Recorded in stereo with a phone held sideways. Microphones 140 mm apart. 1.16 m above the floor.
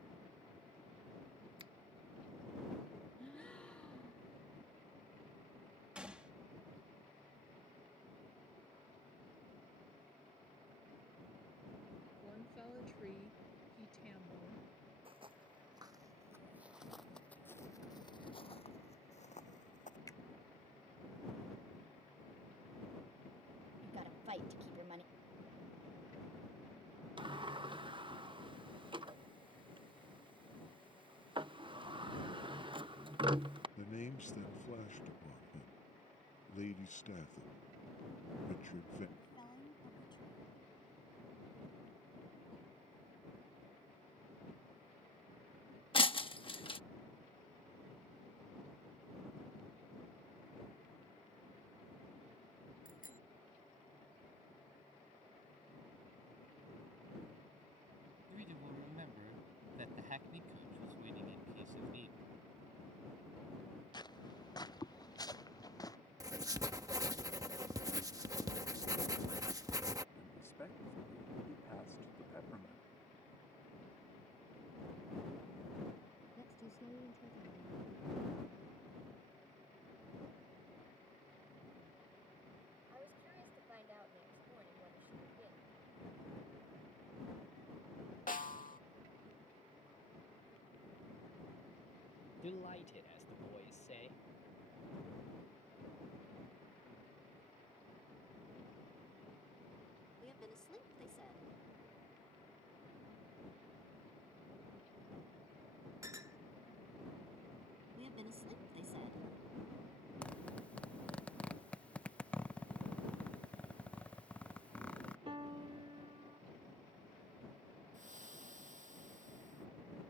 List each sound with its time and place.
1.6 s a finger snap: 40° right (ahead or behind)
3.2 s a gasp: 10° left (ahead or behind)
6.0 s a gunshot: 10° right (ahead or behind)
12.2 s a woman speaking: 5° left (ahead or behind)
15.1 s footsteps: 40° right (ahead or behind); by 20.0 s 65° left (ahead or behind)
20.1 s a finger snap: 25° left (ahead or behind)
23.8 s a woman speaking: 50° right (ahead or behind)
27.2 s a sliding door: 35° right (ahead or behind)
33.8 s a man speaking: 60° left (ahead or behind)
39.2 s a woman speaking: 35° left (ahead or behind)
45.9 s breaking glass: 40° left (ahead or behind)
52.9 s a bicycle bell: 75° left (ahead or behind)
58.3 s a man speaking: 65° right (ahead or behind)
63.9 s footsteps: 30° left (ahead or behind); by 66.0 s 25° left (ahead or behind)
66.2 s writing: 25° right (ahead or behind)
70.2 s a man speaking: 20° left (ahead or behind)
76.4 s a woman speaking: 20° left (ahead or behind)
82.9 s a woman speaking: 15° right (ahead or behind)
88.3 s a snare drum: 75° left (ahead or behind)
92.4 s a man speaking: 55° left (ahead or behind)
100.2 s a woman speaking: 5° left (ahead or behind)
106.0 s a clink: 25° right (ahead or behind)
108.0 s a woman speaking: 45° right (ahead or behind)
110.2 s a zipper: 10° left (ahead or behind)
115.3 s a piano: 40° right (ahead or behind)
117.9 s frying: 65° right (ahead or behind)